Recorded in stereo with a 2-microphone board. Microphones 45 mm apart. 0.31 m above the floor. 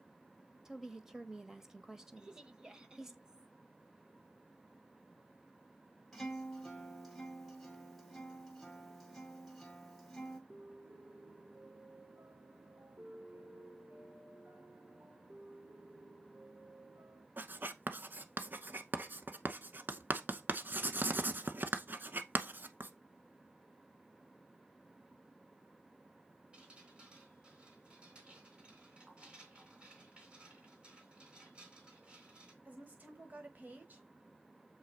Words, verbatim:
Toby had cured me of asking questions. Yes. He's... Has Miss Temple got a page?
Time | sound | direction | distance
0.7 | a woman speaking | 10° right (ahead or behind) | 1.0 m
2.2 | a woman speaking | 15° right (ahead or behind) | 1.0 m
6.1 | a guitar | 5° left (ahead or behind) | 2 m
10.5 | a piano | 75° right (ahead or behind) | 1.3 m
17.4 | writing | 45° right (ahead or behind) | 0.8 m
26.5 | dripping | 20° right (ahead or behind) | 3 m
32.6 | a woman speaking | 40° right (ahead or behind) | 1.2 m